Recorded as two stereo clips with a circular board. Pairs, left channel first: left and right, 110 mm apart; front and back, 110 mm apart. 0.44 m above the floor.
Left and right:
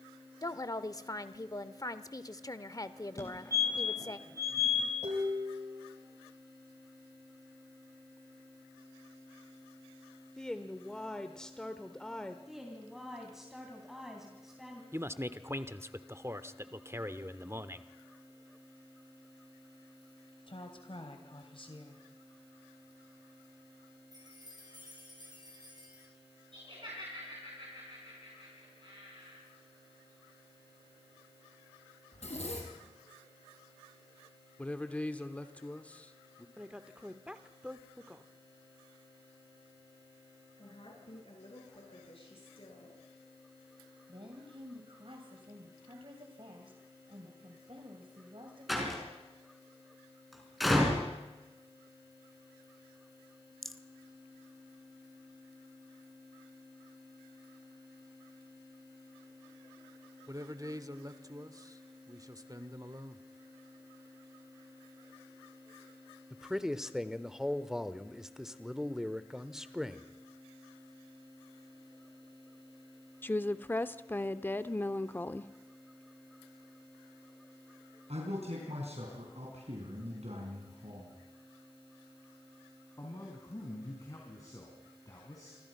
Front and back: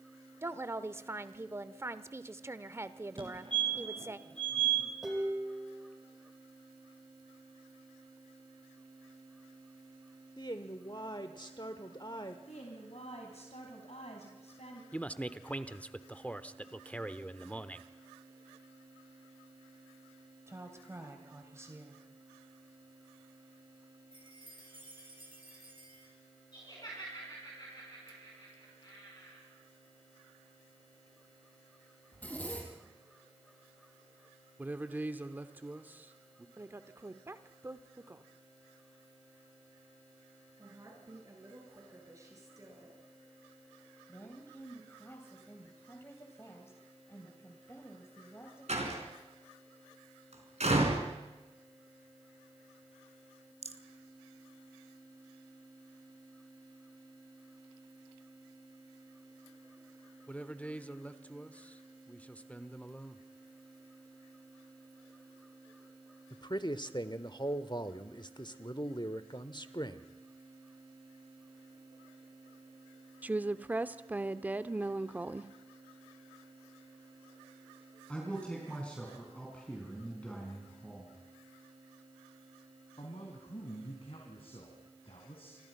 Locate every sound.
0.4 s a woman speaking: 125° left, 0.9 m
3.2 s a fire alarm: 150° left, 3.5 m
5.0 s dishes clattering: 90° right, 10 m
10.4 s a woman speaking: 10° left, 1.1 m
12.5 s a woman speaking: 5° right, 3 m
14.9 s a man speaking: 65° right, 0.9 m
20.5 s a woman speaking: 115° left, 2.5 m
24.1 s a chime: 140° right, 5 m
26.5 s laughter: 50° right, 4.5 m
32.1 s a zipper: 75° left, 4.5 m
34.6 s a man speaking: 145° left, 1.2 m
36.6 s a woman speaking: 160° right, 1.0 m
40.6 s a woman speaking: 120° left, 8.5 m
44.1 s a woman speaking: 65° right, 3 m
48.7 s a door slam: straight behind, 4.5 m
53.6 s a rattle: straight ahead, 0.9 m
60.3 s a man speaking: 70° right, 1.1 m
66.3 s a man speaking: 10° right, 1.0 m
73.2 s a woman speaking: 130° left, 0.8 m
78.1 s a man speaking: 80° right, 4.5 m
83.0 s a man speaking: 30° left, 4 m